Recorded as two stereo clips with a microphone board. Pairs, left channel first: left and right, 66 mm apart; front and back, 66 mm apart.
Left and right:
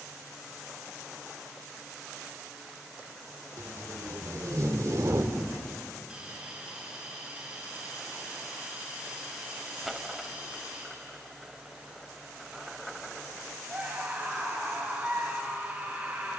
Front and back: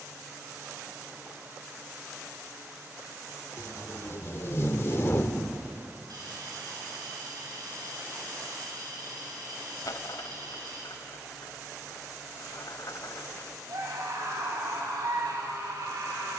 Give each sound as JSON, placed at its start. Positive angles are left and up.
{"t": 3.6, "sound": "tape being pulled", "azimuth_deg": -50, "distance_m": 1.4}
{"t": 6.1, "sound": "a hiss", "azimuth_deg": -165, "distance_m": 5.0}
{"t": 9.8, "sound": "a dropped coin", "azimuth_deg": 0, "distance_m": 0.9}
{"t": 13.7, "sound": "a scream", "azimuth_deg": -155, "distance_m": 5.0}